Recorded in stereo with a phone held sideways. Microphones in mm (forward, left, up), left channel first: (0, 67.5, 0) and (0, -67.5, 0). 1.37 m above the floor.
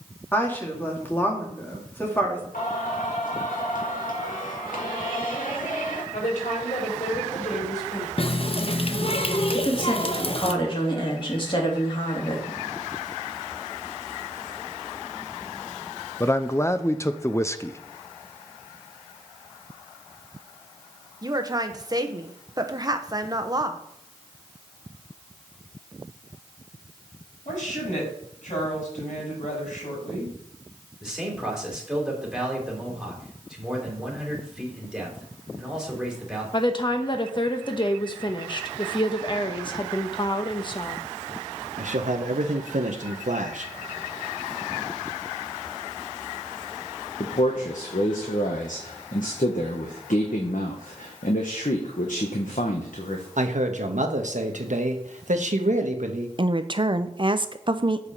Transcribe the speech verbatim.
I should have left long ago, so far as... Are they trying to have a clinic or do this week? You can send it to the cottage on the edge instead of in Hollywood. But I'm glad we took the whiskey. You are trying to save me, but perhaps I am not law. Why shouldn't it? Charles demanded rather shortly. The same process filled up the valley of the Mohawk to more than one hundred feet in depth, and also raised the valley. By the time that a third of the day was finished, the field of Ares had been plowed and sown. I shall have everything finished in a flash. The portress raised her eyes and stood there with gaping mouth and a shriek which she confined to her. I heard your mother say today that she really believed. In return, ask of me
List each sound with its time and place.
0.3 s a woman speaking: 15° left (ahead or behind), 2 m
2.5 s singing: 85° left, 2.5 m
6.1 s a woman speaking: 65° left (ahead or behind), 5 m
8.2 s a running tap: 45° left (ahead or behind), 0.7 m
9.5 s a woman speaking: 40° left (ahead or behind), 2.5 m
16.2 s a man speaking: 20° left (ahead or behind), 0.6 m
21.2 s a woman speaking: 30° right (ahead or behind), 1.0 m
27.4 s a woman speaking: 70° left (ahead or behind), 5.5 m
31.0 s a man speaking: 5° right (ahead or behind), 3.5 m
36.5 s a woman speaking: 35° left (ahead or behind), 1.0 m
41.8 s a man speaking: 70° right (ahead or behind), 1.0 m
47.2 s a man speaking: 75° left (ahead or behind), 1.1 m
53.4 s a man speaking: 65° right (ahead or behind), 1.2 m
56.4 s a woman speaking: 40° right (ahead or behind), 0.7 m